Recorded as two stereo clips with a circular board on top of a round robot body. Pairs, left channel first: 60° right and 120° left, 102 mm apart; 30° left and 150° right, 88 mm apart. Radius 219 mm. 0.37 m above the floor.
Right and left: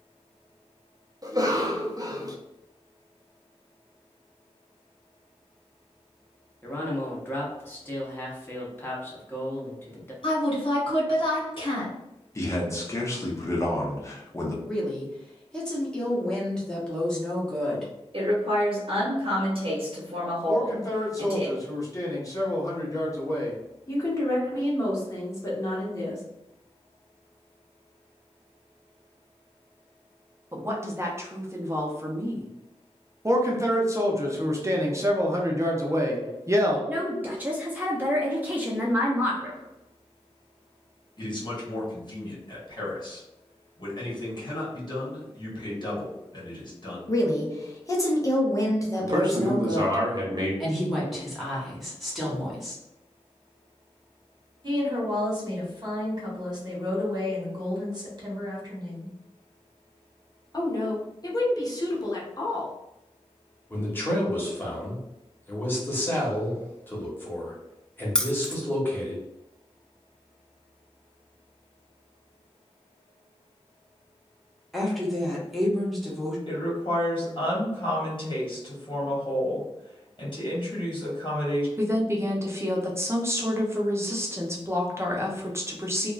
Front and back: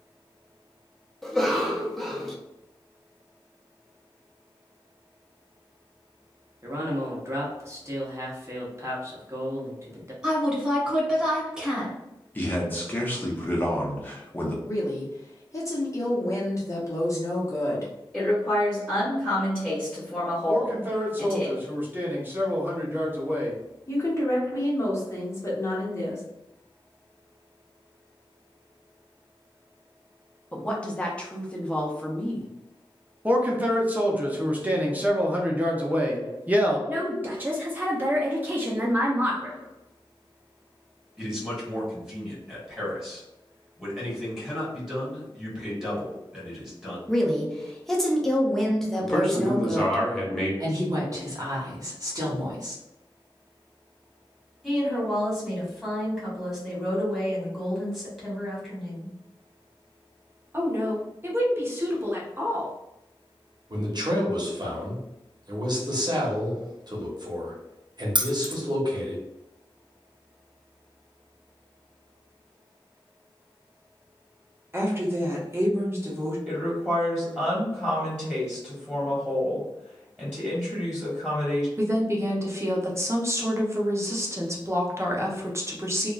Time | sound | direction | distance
1.2 | a cough | 120° left | 0.9 m
6.6 | a man speaking | 115° right | 1.2 m
10.2 | a woman speaking | 70° right | 1.7 m
12.3 | a man speaking | 25° right | 1.1 m
14.6 | a woman speaking | 15° left | 1.3 m
18.1 | a woman speaking | 115° left | 1.2 m
20.5 | a man speaking | 95° right | 1.2 m
23.9 | a woman speaking | 15° right | 1.2 m
30.5 | a woman speaking | 95° left | 0.9 m
33.2 | a man speaking | 155° left | 0.9 m
36.9 | a woman speaking | 170° left | 0.8 m
41.2 | a man speaking | 70° right | 1.9 m
47.1 | a woman speaking | 55° right | 1.0 m
49.0 | a man speaking | 110° left | 1.3 m
50.6 | a woman speaking | 150° right | 1.3 m
54.6 | a woman speaking | 120° left | 1.7 m
60.5 | a woman speaking | 95° right | 1.2 m
63.7 | a man speaking | 125° right | 1.2 m
68.2 | keys jangling | 140° right | 0.6 m
74.7 | a woman speaking | 150° right | 1.3 m
76.5 | a woman speaking | 65° right | 1.8 m
81.8 | a woman speaking | 170° left | 0.9 m